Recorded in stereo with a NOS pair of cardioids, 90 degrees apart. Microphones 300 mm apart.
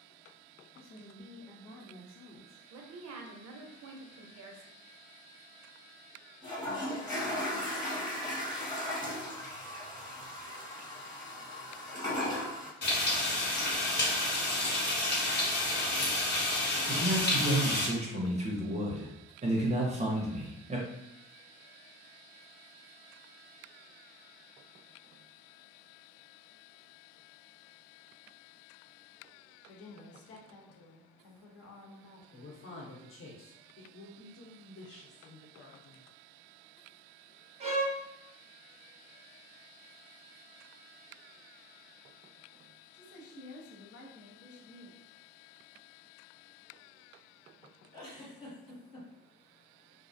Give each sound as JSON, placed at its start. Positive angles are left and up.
{"t": 0.8, "sound": "a woman speaking", "azimuth_deg": 35, "distance_m": 0.7}
{"t": 2.7, "sound": "a woman speaking", "azimuth_deg": -60, "distance_m": 0.6}
{"t": 6.4, "sound": "a toilet flushing", "azimuth_deg": 15, "distance_m": 1.1}
{"t": 12.8, "sound": "frying", "azimuth_deg": 35, "distance_m": 0.9}
{"t": 16.9, "sound": "a man speaking", "azimuth_deg": -25, "distance_m": 0.6}
{"t": 29.7, "sound": "a woman speaking", "azimuth_deg": 55, "distance_m": 0.8}
{"t": 32.3, "sound": "a man speaking", "azimuth_deg": 45, "distance_m": 0.8}
{"t": 33.8, "sound": "a woman speaking", "azimuth_deg": 50, "distance_m": 0.7}
{"t": 37.6, "sound": "a violin", "azimuth_deg": -25, "distance_m": 0.7}
{"t": 42.9, "sound": "a woman speaking", "azimuth_deg": 50, "distance_m": 1.0}
{"t": 47.9, "sound": "a giggle", "azimuth_deg": 15, "distance_m": 1.1}